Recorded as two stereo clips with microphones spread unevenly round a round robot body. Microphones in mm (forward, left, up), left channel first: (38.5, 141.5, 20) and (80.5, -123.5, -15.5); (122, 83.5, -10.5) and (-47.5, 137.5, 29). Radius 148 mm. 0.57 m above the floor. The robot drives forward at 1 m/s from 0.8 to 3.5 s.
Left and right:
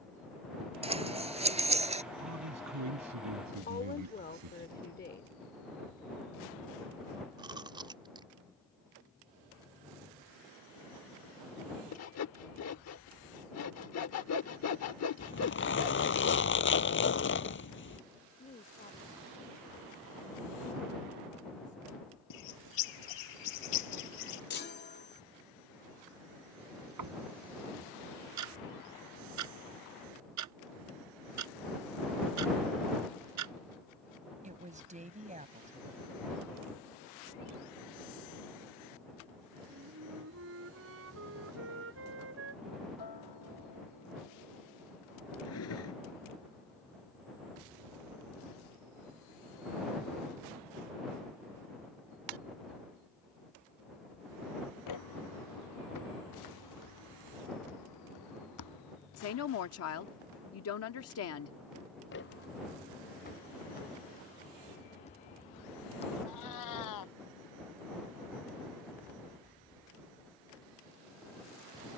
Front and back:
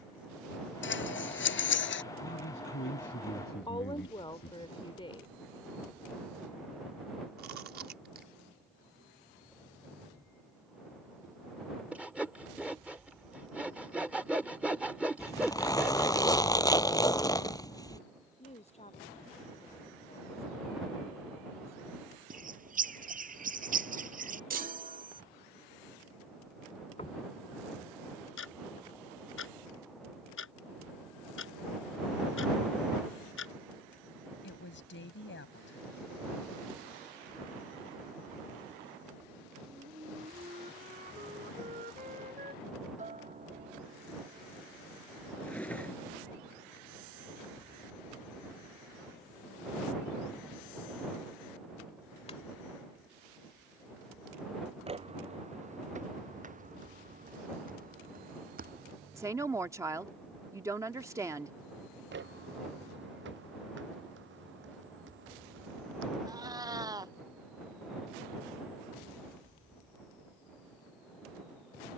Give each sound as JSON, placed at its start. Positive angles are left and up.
{"t": 0.8, "sound": "scissors", "azimuth_deg": -10}
{"t": 2.2, "sound": "a man speaking", "azimuth_deg": -55}
{"t": 3.7, "sound": "a woman speaking", "azimuth_deg": 40}
{"t": 7.4, "sound": "chewing", "azimuth_deg": -150}
{"t": 11.9, "sound": "sawing", "azimuth_deg": 75}
{"t": 15.2, "sound": "a zipper", "azimuth_deg": 55}
{"t": 18.4, "sound": "a woman speaking", "azimuth_deg": 35}
{"t": 22.3, "sound": "a bird", "azimuth_deg": 125}
{"t": 24.5, "sound": "a chime", "azimuth_deg": 140}
{"t": 27.0, "sound": "knocking", "azimuth_deg": -90}
{"t": 28.4, "sound": "ticking", "azimuth_deg": -60}
{"t": 34.4, "sound": "a woman speaking", "azimuth_deg": -20}
{"t": 39.7, "sound": "a flute", "azimuth_deg": -130}
{"t": 43.0, "sound": "a guitar", "azimuth_deg": 115}
{"t": 45.4, "sound": "a drawer", "azimuth_deg": 65}
{"t": 52.3, "sound": "a ringtone", "azimuth_deg": -90}
{"t": 54.9, "sound": "footsteps", "azimuth_deg": 110}
{"t": 59.2, "sound": "a woman speaking", "azimuth_deg": 80}
{"t": 62.1, "sound": "footsteps", "azimuth_deg": 155}
{"t": 66.2, "sound": "a cat meowing", "azimuth_deg": 95}